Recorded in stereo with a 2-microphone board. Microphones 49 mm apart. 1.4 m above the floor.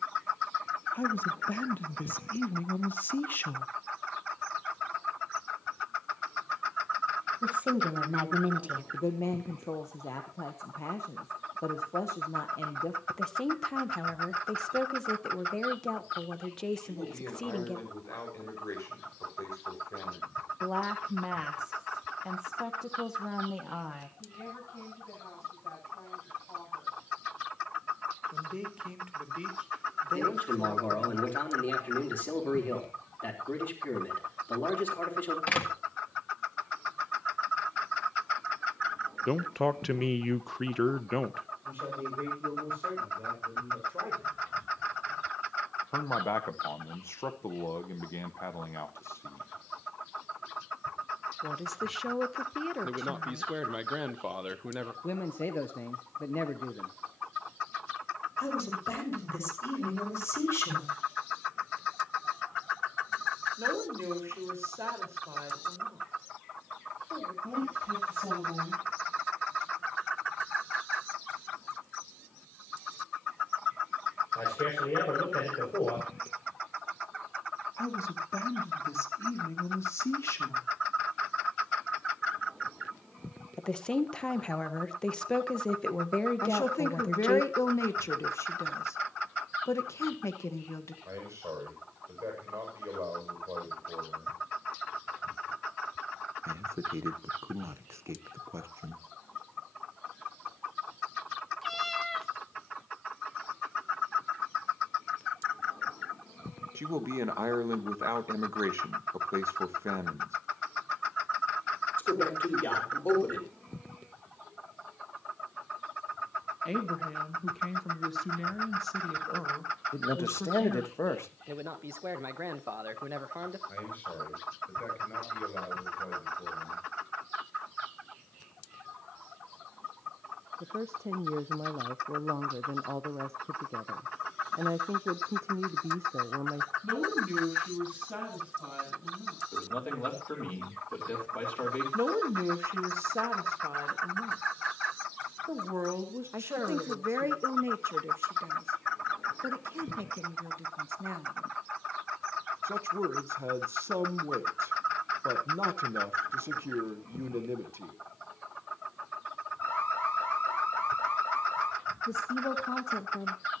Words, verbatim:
I was abandoned this evening on the seashore. With singular magnanimity. The good man controls his appetites and passions, but his flesh is not indifferent. At the same time, however, they spoke as if it were very doubtful whether Jason would succeed in getting... without immigration, a place for famine. Black masks and spectacles round the eye. He never came to the house without trying to call her. When they came to the beach, they rose from Marlborough and went on in the afternoon to Silbury Hill, that British pyramid, the largest artificial... Don't talk to me, you creeter, don't. We shall be a great deal more certain of that when we have tried it. Turned my back upon them, struck the lug, and began paddling out to sea. What is the show at the theater? It would not be square to my grandfather, who never... Women say those things, but never do them. I was abandoned this evening on the seashore. No one knew if she was satisfied or not. Oh, we're going to take this all on. I scarcely ever looked at it before. I was abandoned this evening on the seashore. At the same time, however, they spoke as if it were very doubtful. I shall think her very J- ill-natured if she does, but it can't make any real difference. I am sorry, but that cannot be allowed, replied the coroner. I hesitated, but could not escape the question. She will be in Ireland without emigration, a place for famines. Let's go back to the yacht and open it. Abraham, who came from the Sumerian city of Ur, didn't understand it at first. It would not be square to my grandfather, who never harmed it. I am sorry, but that cannot be allowed, replied the coroner. The first ten years of my life were longer than all the rest put together, and I think would continue to be so were my... No one knew if she was satisfied or not. There was nothing left for me but death by starvation. No one knew if she was satisfied or not. The world was I shall think her very ill-natured if she does, but it can't make any real difference now. Such words had some weight, but not enough to secure unanimity. This evil content, then,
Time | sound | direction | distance
0.9 | a man speaking | 45° left (ahead or behind) | 0.9 m
7.4 | a woman speaking | 35° right (ahead or behind) | 1.4 m
8.9 | a woman speaking | 75° left (ahead or behind) | 1.2 m
13.1 | a woman speaking | 15° left (ahead or behind) | 1.1 m
16.8 | a man speaking | 85° left | 5.5 m
20.6 | a woman speaking | 10° right (ahead or behind) | 1.2 m
24.2 | a woman speaking | 75° left (ahead or behind) | 9.5 m
28.3 | a man speaking | 15° right (ahead or behind) | 2.5 m
30.1 | a man speaking | 45° left (ahead or behind) | 3.5 m
35.5 | a door slam | 35° left (ahead or behind) | 1.8 m
39.3 | a man speaking | centre (ahead or behind) | 0.7 m
41.6 | a man speaking | 55° right (ahead or behind) | 6 m
45.9 | a man speaking | 65° left (ahead or behind) | 1.0 m
51.4 | a woman speaking | centre (ahead or behind) | 0.8 m
52.8 | a man speaking | 20° right (ahead or behind) | 0.9 m
55.0 | a man speaking | 45° left (ahead or behind) | 0.8 m
58.4 | a man speaking | 65° left (ahead or behind) | 5 m
63.6 | a woman speaking | 75° right (ahead or behind) | 4.5 m
67.4 | a woman speaking | 40° right (ahead or behind) | 8.5 m
74.3 | a man speaking | 75° left (ahead or behind) | 6.5 m
77.8 | a man speaking | 75° left (ahead or behind) | 2.5 m
83.6 | a woman speaking | 20° left (ahead or behind) | 1.3 m
86.4 | a woman speaking | 75° left (ahead or behind) | 1.3 m
91.0 | a man speaking | 85° right | 6.5 m
96.5 | a man speaking | 75° right (ahead or behind) | 0.8 m
101.6 | a cat meowing | 5° left (ahead or behind) | 0.7 m
106.8 | a man speaking | 70° right (ahead or behind) | 1.3 m
112.0 | a man speaking | 50° left (ahead or behind) | 5 m
116.7 | a woman speaking | 5° left (ahead or behind) | 2 m
119.9 | a man speaking | 75° left (ahead or behind) | 1.3 m
121.5 | a man speaking | 55° right (ahead or behind) | 1.0 m
123.7 | a man speaking | 45° left (ahead or behind) | 6.5 m
130.6 | a woman speaking | 70° right (ahead or behind) | 0.6 m
136.8 | a woman speaking | 30° right (ahead or behind) | 10 m
139.5 | a man speaking | 45° left (ahead or behind) | 4 m
141.9 | a woman speaking | 65° right (ahead or behind) | 2.5 m
146.3 | a woman speaking | 60° right (ahead or behind) | 1.3 m
152.6 | a man speaking | 65° right (ahead or behind) | 1.1 m
159.6 | an alarm | 45° left (ahead or behind) | 3.5 m
162.1 | a woman speaking | 80° left | 1.2 m